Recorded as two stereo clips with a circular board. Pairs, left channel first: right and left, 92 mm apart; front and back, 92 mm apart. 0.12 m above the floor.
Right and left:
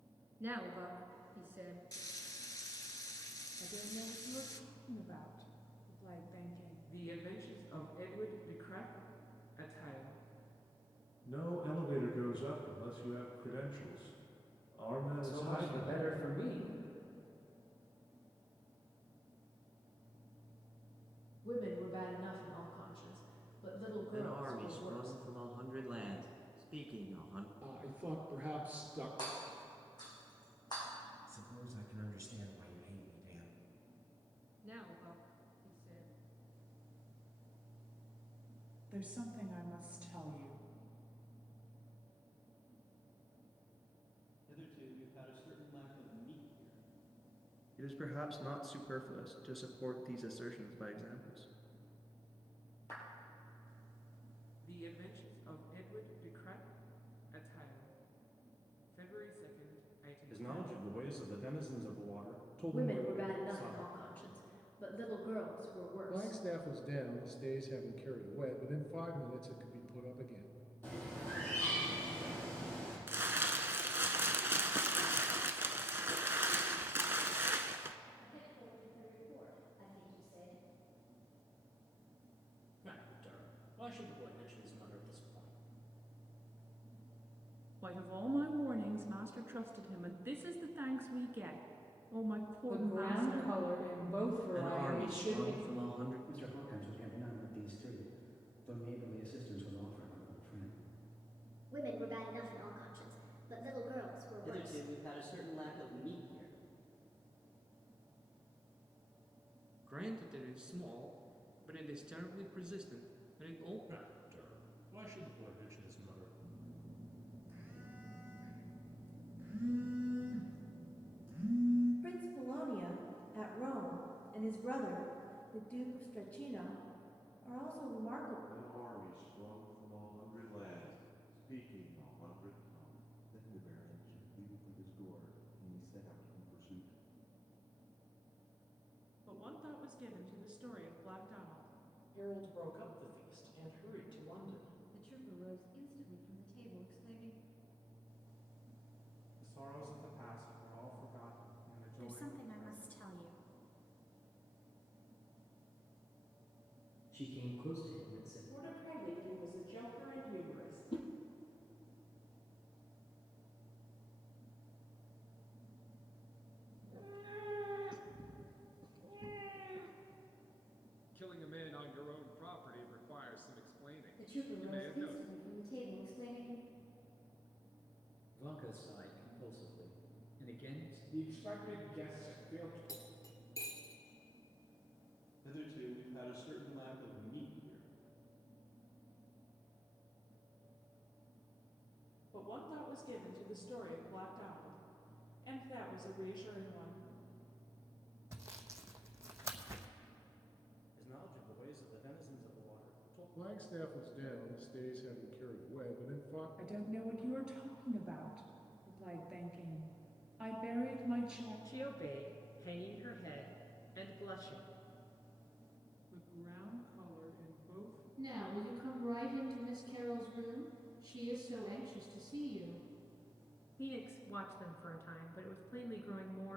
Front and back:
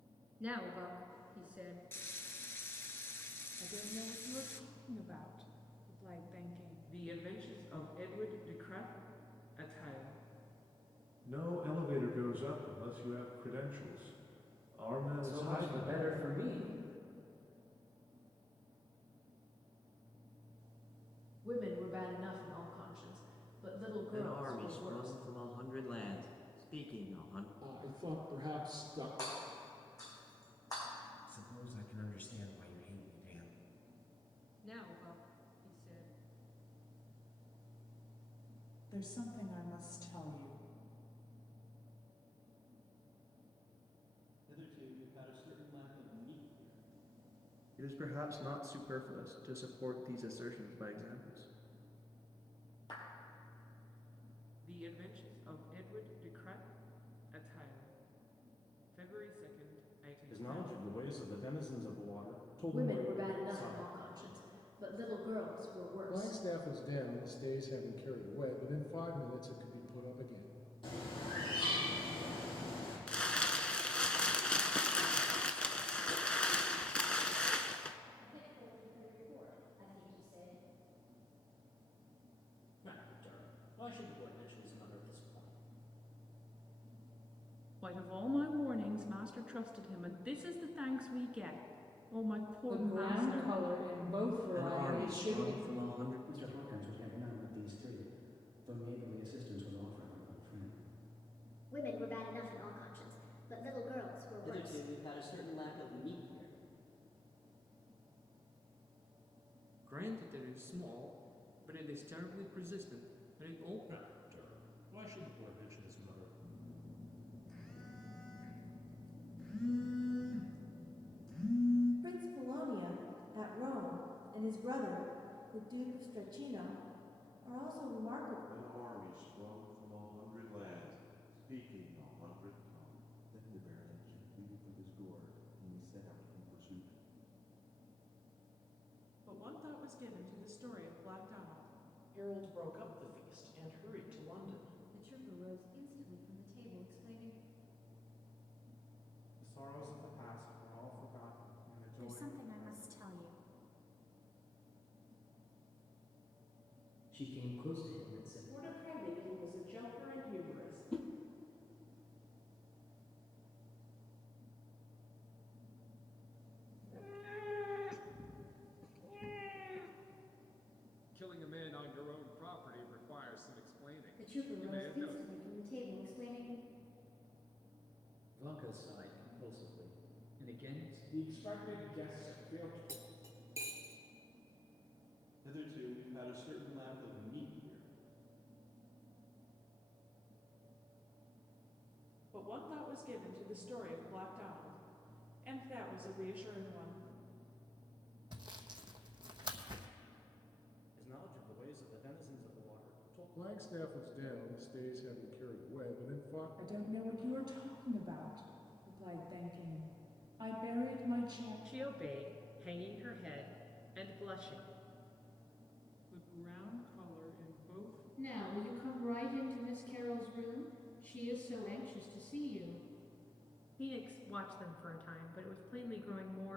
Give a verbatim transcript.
"Now, Buck," he said. "I don't know what you're talking about," replied Bang-Gang. "The Adventures of Edward de Krab-a-Tile." "No elevator goes up unless you have credentials. Our men so much the better for me." Women were bad enough in all conscience, but little girls. An army sprung from a hundred lands, speaking a hundred. Uh, I thought perhaps Doctor Suppose I can understand why you hate me, Dan. "Now, Buck," he said. "There's something I must tell you. Hitherto, you've had a certain lack of meat here." It is perhaps not superfluous to support these assertions by examples. The Adventures of Edward de Krab-a-Tile, February second, eighteen. His knowledge of the ways of the denizens of the water told him. Women were bad enough in all conscience, but little girls were worse. Flagstaff was down, stays having carried away. Within five minutes, it could be put up again. Why should the boy mention his mother at this point? What of all my warnings, Master trusted him, and this is the thanks we get. Oh, my poor the Master. The ground color in both varieties should be from all hundred. Mister Hawkins would have none of these three, though neighborly assistance was offered by my friend. Women were bad enough in all conscience, but little girls were worse. Hitherto, we've had a certain lack of meat here. Granted, it is small, but it is terribly persistent. But it all. Why should the boy mention his mother? Prince Polonia at Rome and his brother, the Duke of Strachino, are also remarkable. An army sprung from a hundred lands, speaking a hundred tongues. Then the Baron weeping from his gourd, and we set out in pursuit. But one thought was given to the story of Black Donald. Harold broke up the feast and hurried to London. The trooper rose instantly from the table, exclaiming, "The sorrows of the past are all forgotten, and the joy." "There's something I must tell you." She came close to him and said, "What a prelude, he was a joker and humorist." Killing a man on your own property requires some explaining. The trooper rose instantly from the table, exclaiming. Vanka sighed compulsively, and again the expected guests appeared. Hitherto, we've had a certain lack of meat here. But one thought was given to the story of Black Donald, and that was a reassuring one. Knowledge of the ways of the denizens of the water. Flagstaff was down, stays having carried away, but in fact. "I don't know what you are talking about," replied Bang-Gang. "I buried my child." She obeyed, hanging her head and blushing. The ground color in both. "Now, will you come right into Miss Carroll's room? She is so anxious to see you." Phoenix watched them for a time, but it was plainly growing more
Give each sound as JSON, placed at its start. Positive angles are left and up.
{"t": 0.4, "sound": "a woman speaking", "azimuth_deg": 125, "distance_m": 1.4}
{"t": 1.9, "sound": "frying", "azimuth_deg": -55, "distance_m": 0.6}
{"t": 3.6, "sound": "a woman speaking", "azimuth_deg": -100, "distance_m": 1.4}
{"t": 6.9, "sound": "a woman speaking", "azimuth_deg": -70, "distance_m": 1.2}
{"t": 11.2, "sound": "a man speaking", "azimuth_deg": -110, "distance_m": 4.0}
{"t": 15.2, "sound": "a man speaking", "azimuth_deg": -125, "distance_m": 4.0}
{"t": 21.4, "sound": "a woman speaking", "azimuth_deg": -95, "distance_m": 4.5}
{"t": 24.1, "sound": "a man speaking", "azimuth_deg": 45, "distance_m": 1.1}
{"t": 27.6, "sound": "a man speaking", "azimuth_deg": 160, "distance_m": 1.9}
{"t": 29.2, "sound": "hammering", "azimuth_deg": -50, "distance_m": 4.0}
{"t": 31.3, "sound": "a man speaking", "azimuth_deg": 55, "distance_m": 2.0}
{"t": 34.6, "sound": "a woman speaking", "azimuth_deg": 80, "distance_m": 1.3}
{"t": 38.9, "sound": "a woman speaking", "azimuth_deg": 20, "distance_m": 2.0}
{"t": 44.5, "sound": "a man speaking", "azimuth_deg": -160, "distance_m": 3.0}
{"t": 47.8, "sound": "a man speaking", "azimuth_deg": -175, "distance_m": 1.3}
{"t": 52.9, "sound": "a clap", "azimuth_deg": -30, "distance_m": 3.0}
{"t": 54.6, "sound": "a woman speaking", "azimuth_deg": -115, "distance_m": 1.6}
{"t": 60.3, "sound": "a man speaking", "azimuth_deg": -10, "distance_m": 1.7}
{"t": 62.7, "sound": "a woman speaking", "azimuth_deg": -160, "distance_m": 2.5}
{"t": 66.1, "sound": "a man speaking", "azimuth_deg": -10, "distance_m": 1.6}
{"t": 70.8, "sound": "a bird", "azimuth_deg": -20, "distance_m": 4.0}
{"t": 73.1, "sound": "crumpling", "azimuth_deg": 65, "distance_m": 0.6}
{"t": 78.2, "sound": "a woman speaking", "azimuth_deg": -125, "distance_m": 4.5}
{"t": 82.8, "sound": "a man speaking", "azimuth_deg": 0, "distance_m": 2.5}
{"t": 87.8, "sound": "a woman speaking", "azimuth_deg": 115, "distance_m": 1.2}
{"t": 92.7, "sound": "a woman speaking", "azimuth_deg": -155, "distance_m": 3.5}
{"t": 94.5, "sound": "a man speaking", "azimuth_deg": 170, "distance_m": 1.7}
{"t": 96.3, "sound": "a man speaking", "azimuth_deg": -160, "distance_m": 3.5}
{"t": 101.7, "sound": "a woman speaking", "azimuth_deg": 45, "distance_m": 1.8}
{"t": 104.4, "sound": "a man speaking", "azimuth_deg": -15, "distance_m": 3.5}
{"t": 109.9, "sound": "a man speaking", "azimuth_deg": 160, "distance_m": 1.3}
{"t": 113.9, "sound": "a man speaking", "azimuth_deg": 140, "distance_m": 2.0}
{"t": 116.4, "sound": "a phone buzzing", "azimuth_deg": 70, "distance_m": 1.6}
{"t": 122.0, "sound": "a woman speaking", "azimuth_deg": -160, "distance_m": 2.5}
{"t": 128.5, "sound": "a man speaking", "azimuth_deg": -110, "distance_m": 4.0}
{"t": 133.3, "sound": "a man speaking", "azimuth_deg": -140, "distance_m": 3.0}
{"t": 139.3, "sound": "a woman speaking", "azimuth_deg": 160, "distance_m": 1.7}
{"t": 142.1, "sound": "a woman speaking", "azimuth_deg": -105, "distance_m": 3.5}
{"t": 144.9, "sound": "a woman speaking", "azimuth_deg": -155, "distance_m": 1.7}
{"t": 149.4, "sound": "a man speaking", "azimuth_deg": -30, "distance_m": 4.0}
{"t": 152.0, "sound": "a woman speaking", "azimuth_deg": -150, "distance_m": 1.3}
{"t": 157.1, "sound": "a man speaking", "azimuth_deg": -50, "distance_m": 2.0}
{"t": 158.5, "sound": "a woman speaking", "azimuth_deg": -70, "distance_m": 3.0}
{"t": 160.9, "sound": "a whoosh", "azimuth_deg": -85, "distance_m": 1.6}
{"t": 166.8, "sound": "a cat meowing", "azimuth_deg": 95, "distance_m": 0.9}
{"t": 171.2, "sound": "a man speaking", "azimuth_deg": -40, "distance_m": 1.2}
{"t": 174.2, "sound": "a woman speaking", "azimuth_deg": -70, "distance_m": 2.5}
{"t": 178.3, "sound": "a man speaking", "azimuth_deg": -140, "distance_m": 1.9}
{"t": 181.1, "sound": "a man speaking", "azimuth_deg": -30, "distance_m": 3.0}
{"t": 182.9, "sound": "cutlery clinking", "azimuth_deg": -130, "distance_m": 1.4}
{"t": 185.4, "sound": "a man speaking", "azimuth_deg": -135, "distance_m": 4.0}
{"t": 192.3, "sound": "a woman speaking", "azimuth_deg": -110, "distance_m": 2.5}
{"t": 198.3, "sound": "sawing", "azimuth_deg": 150, "distance_m": 0.9}
{"t": 201.0, "sound": "a man speaking", "azimuth_deg": -55, "distance_m": 2.5}
{"t": 203.3, "sound": "a man speaking", "azimuth_deg": -30, "distance_m": 1.5}
{"t": 206.6, "sound": "a woman speaking", "azimuth_deg": 170, "distance_m": 2.0}
{"t": 211.7, "sound": "a woman speaking", "azimuth_deg": -105, "distance_m": 1.5}
{"t": 216.1, "sound": "a woman speaking", "azimuth_deg": 75, "distance_m": 1.5}
{"t": 218.2, "sound": "a woman speaking", "azimuth_deg": 60, "distance_m": 2.0}
{"t": 223.8, "sound": "a woman speaking", "azimuth_deg": -60, "distance_m": 1.2}